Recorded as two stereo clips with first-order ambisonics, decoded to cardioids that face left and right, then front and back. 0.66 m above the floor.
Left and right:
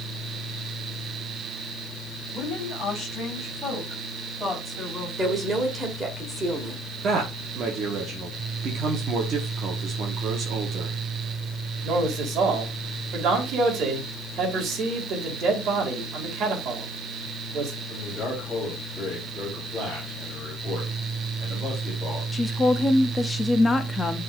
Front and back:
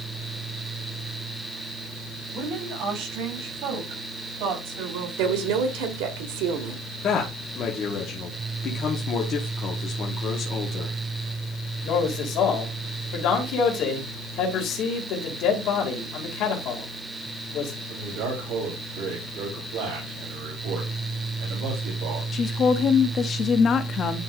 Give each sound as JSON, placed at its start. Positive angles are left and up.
{"t": 2.3, "sound": "a woman speaking", "azimuth_deg": 145, "distance_m": 4.5}
{"t": 5.2, "sound": "a woman speaking", "azimuth_deg": -165, "distance_m": 1.9}
{"t": 7.0, "sound": "a man speaking", "azimuth_deg": -45, "distance_m": 1.3}
{"t": 11.8, "sound": "a man speaking", "azimuth_deg": -35, "distance_m": 2.5}
{"t": 17.9, "sound": "a man speaking", "azimuth_deg": 165, "distance_m": 3.5}
{"t": 22.3, "sound": "a woman speaking", "azimuth_deg": 20, "distance_m": 0.7}